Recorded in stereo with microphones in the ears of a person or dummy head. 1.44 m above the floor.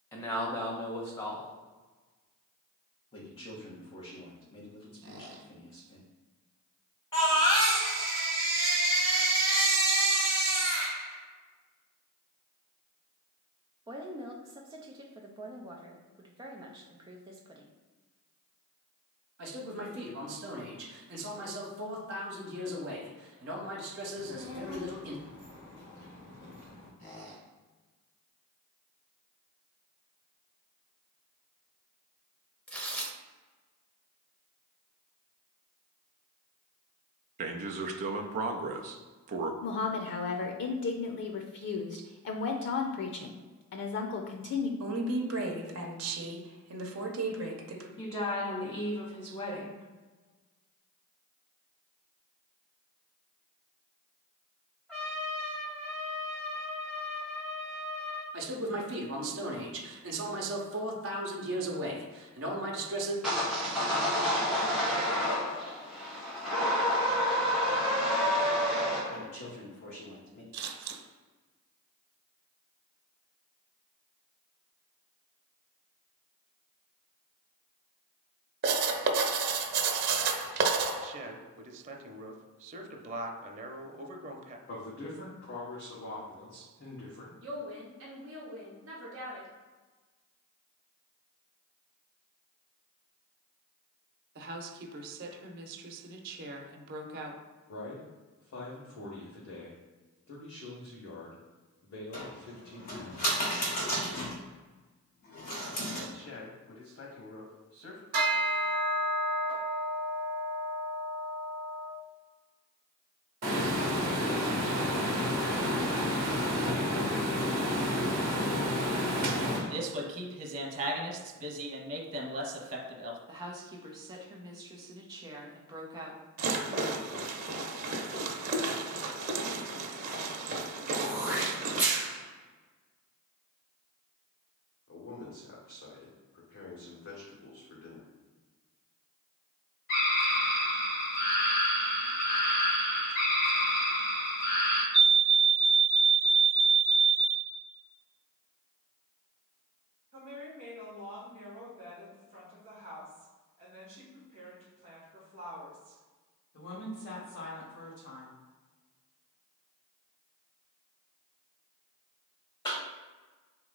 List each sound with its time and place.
0.1 s a man speaking: 10° left (ahead or behind), 1.0 m
3.1 s a man speaking: 25° left (ahead or behind), 1.2 m
5.0 s a squeak: 50° right (ahead or behind), 1.1 m
7.1 s a baby crying: 15° left (ahead or behind), 1.9 m
13.9 s a woman speaking: 25° right (ahead or behind), 0.5 m
19.4 s a man speaking: 65° right (ahead or behind), 1.2 m
24.2 s a child speaking: 10° right (ahead or behind), 1.1 m
27.0 s a squeak: 45° left (ahead or behind), 1.2 m
32.7 s tearing paper: 5° left (ahead or behind), 0.5 m
37.4 s a man speaking: 45° right (ahead or behind), 0.5 m
39.6 s a woman speaking: 65° left (ahead or behind), 0.6 m
44.8 s a woman speaking: 80° right, 0.9 m
48.0 s a woman speaking: 20° left (ahead or behind), 1.1 m
54.9 s a trumpet: centre (ahead or behind), 0.7 m
58.3 s a man speaking: 65° right (ahead or behind), 0.8 m
63.2 s sawing: 5° right (ahead or behind), 1.5 m
69.1 s a man speaking: 45° left (ahead or behind), 1.6 m
70.5 s scissors: 50° right (ahead or behind), 1.0 m
78.6 s writing: 50° right (ahead or behind), 0.9 m
81.0 s a man speaking: 35° right (ahead or behind), 0.8 m
84.7 s a man speaking: 50° left (ahead or behind), 1.2 m
87.4 s a woman speaking: 70° right (ahead or behind), 0.8 m
94.3 s a woman speaking: 55° right (ahead or behind), 0.8 m
97.7 s a man speaking: 70° left (ahead or behind), 1.3 m
102.1 s a cupboard door: 40° left (ahead or behind), 1.7 m
106.1 s a man speaking: 75° left (ahead or behind), 1.6 m
108.1 s a bell: 50° right (ahead or behind), 1.4 m
113.4 s a hiss: 45° right (ahead or behind), 1.1 m
119.7 s a man speaking: 40° right (ahead or behind), 1.1 m
123.3 s a woman speaking: 25° right (ahead or behind), 0.7 m
126.4 s a rattle: 40° right (ahead or behind), 0.8 m
130.9 s throat clearing: 15° right (ahead or behind), 1.2 m
134.9 s a man speaking: 55° left (ahead or behind), 1.5 m
139.9 s a scream: 55° left (ahead or behind), 1.6 m
144.9 s a fire alarm: centre (ahead or behind), 1.1 m
150.1 s a woman speaking: 40° right (ahead or behind), 1.6 m
156.5 s a woman speaking: 55° left (ahead or behind), 1.6 m
162.7 s a cough: 20° left (ahead or behind), 1.3 m